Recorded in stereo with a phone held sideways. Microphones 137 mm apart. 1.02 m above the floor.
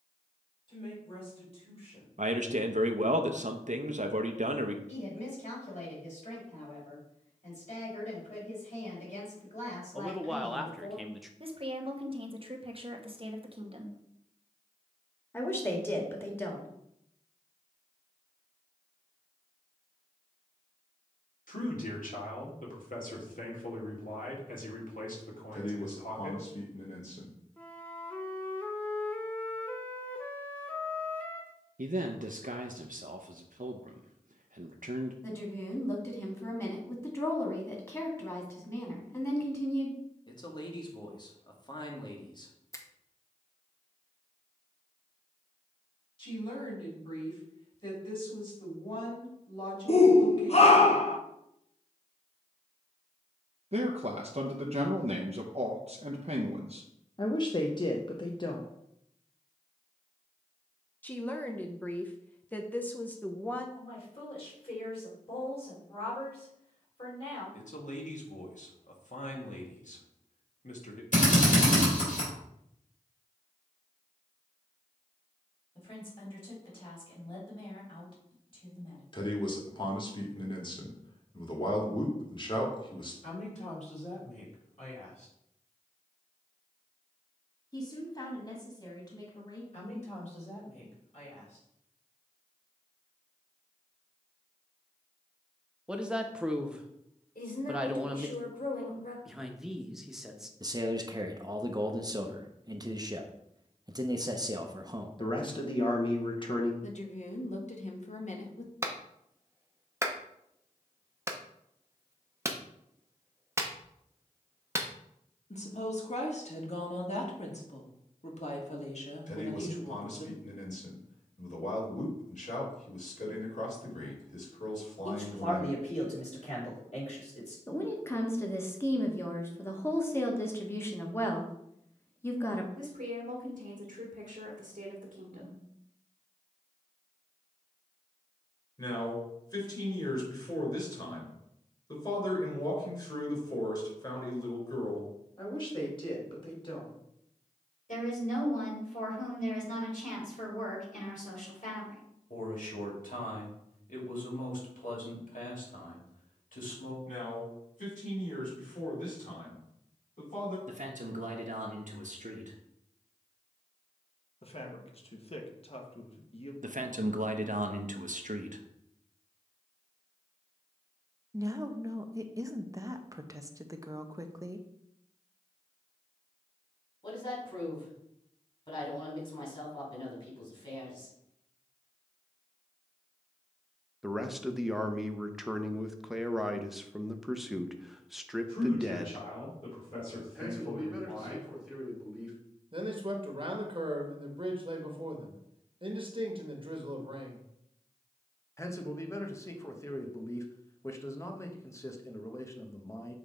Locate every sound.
0.7 s a woman speaking: 40° left (ahead or behind), 3.5 m; by 2.1 s 45° left (ahead or behind), 4 m
2.2 s a man speaking: 60° right (ahead or behind), 0.6 m
4.9 s a woman speaking: 60° left (ahead or behind), 4.5 m
9.9 s a man speaking: centre (ahead or behind), 0.6 m
11.4 s a woman speaking: 40° right (ahead or behind), 1.1 m
15.3 s a woman speaking: 15° left (ahead or behind), 1.5 m
21.5 s a man speaking: 80° left, 2 m
25.5 s a man speaking: 60° left (ahead or behind), 1.0 m
27.6 s a flute: 10° left (ahead or behind), 0.9 m
31.8 s a man speaking: 75° right (ahead or behind), 0.6 m
35.2 s a woman speaking: 20° left (ahead or behind), 2 m
40.3 s a man speaking: 30° left (ahead or behind), 1.6 m
42.7 s a finger snap: 20° left (ahead or behind), 0.6 m
46.2 s a woman speaking: 40° left (ahead or behind), 3.5 m
49.9 s a shout: 50° left (ahead or behind), 1.0 m
53.7 s a man speaking: 50° right (ahead or behind), 0.8 m
57.2 s a woman speaking: 35° left (ahead or behind), 0.6 m
61.0 s a woman speaking: 10° left (ahead or behind), 0.7 m
63.8 s a woman speaking: 45° left (ahead or behind), 4 m
67.5 s a man speaking: 65° left (ahead or behind), 1.7 m
71.1 s a drill: 65° left (ahead or behind), 4 m
75.8 s a woman speaking: 40° left (ahead or behind), 3.5 m
79.1 s a man speaking: 35° left (ahead or behind), 1.7 m
83.2 s a woman speaking: 55° left (ahead or behind), 3 m
87.7 s a woman speaking: 30° left (ahead or behind), 2.0 m
89.7 s a woman speaking: 55° left (ahead or behind), 4.5 m
95.9 s a woman speaking: 5° right (ahead or behind), 0.7 m
97.3 s a woman speaking: 85° left, 2.5 m
99.2 s a man speaking: centre (ahead or behind), 1.0 m
100.6 s a man speaking: 30° right (ahead or behind), 0.6 m
105.2 s a man speaking: 35° left (ahead or behind), 1.0 m
106.8 s a woman speaking: 60° left (ahead or behind), 1.3 m
108.8 s a clap: 20° right (ahead or behind), 0.7 m
115.5 s a woman speaking: 55° left (ahead or behind), 1.7 m
119.3 s a man speaking: 65° left (ahead or behind), 3 m
125.0 s a man speaking: 55° left (ahead or behind), 3.5 m
127.7 s a woman speaking: 20° left (ahead or behind), 1.2 m
132.8 s a woman speaking: 70° right (ahead or behind), 1.7 m
138.8 s a man speaking: 30° left (ahead or behind), 3.5 m
145.4 s a woman speaking: 40° left (ahead or behind), 3 m
147.9 s a woman speaking: 70° left (ahead or behind), 4 m
152.3 s a man speaking: 75° left (ahead or behind), 2.5 m
157.1 s a man speaking: 65° left (ahead or behind), 4 m
160.7 s a man speaking: 70° right (ahead or behind), 1.0 m
164.4 s a man speaking: 45° left (ahead or behind), 1.1 m
166.6 s a man speaking: 70° right (ahead or behind), 0.8 m
171.3 s a woman speaking: 25° right (ahead or behind), 0.7 m
177.0 s a woman speaking: 40° left (ahead or behind), 4 m
184.0 s a man speaking: centre (ahead or behind), 0.7 m
188.5 s a man speaking: 40° left (ahead or behind), 3 m
190.3 s a man speaking: 5° right (ahead or behind), 2 m
192.7 s a man speaking: 40° right (ahead or behind), 1.0 m
198.6 s a man speaking: 20° left (ahead or behind), 0.9 m